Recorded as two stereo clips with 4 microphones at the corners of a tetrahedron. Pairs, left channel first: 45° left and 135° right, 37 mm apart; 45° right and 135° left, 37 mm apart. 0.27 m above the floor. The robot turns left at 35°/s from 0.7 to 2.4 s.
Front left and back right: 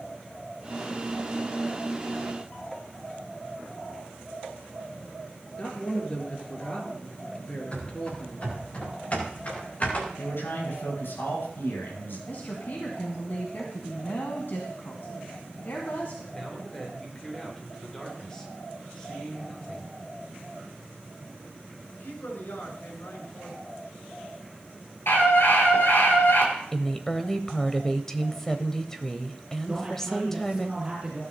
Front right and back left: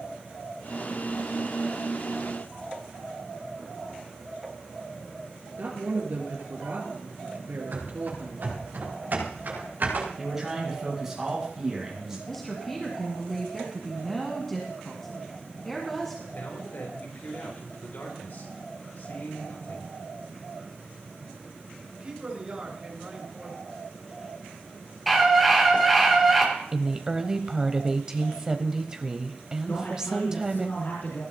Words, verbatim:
Not one of them had forgotten Barry told them. They were trying to focus all fear in his... Mister Peterkin believed there could be no difficulty. There was... Now that he peered out into the darkness, seeing nothing. The keeper of the yard came running toward... In the early part of eighteen seventy-three, and for some time...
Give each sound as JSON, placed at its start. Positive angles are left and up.
{"t": 5.6, "sound": "a woman speaking", "azimuth_deg": 100, "distance_m": 4.0}
{"t": 7.7, "sound": "running footsteps", "azimuth_deg": 100, "distance_m": 7.0}
{"t": 10.2, "sound": "a man speaking", "azimuth_deg": 55, "distance_m": 9.0}
{"t": 12.3, "sound": "a woman speaking", "azimuth_deg": 35, "distance_m": 2.0}
{"t": 16.3, "sound": "a man speaking", "azimuth_deg": -30, "distance_m": 4.5}
{"t": 21.9, "sound": "a man speaking", "azimuth_deg": 70, "distance_m": 5.0}
{"t": 25.1, "sound": "a scream", "azimuth_deg": 40, "distance_m": 6.0}
{"t": 26.7, "sound": "a woman speaking", "azimuth_deg": 100, "distance_m": 0.9}
{"t": 29.7, "sound": "a man speaking", "azimuth_deg": -75, "distance_m": 5.0}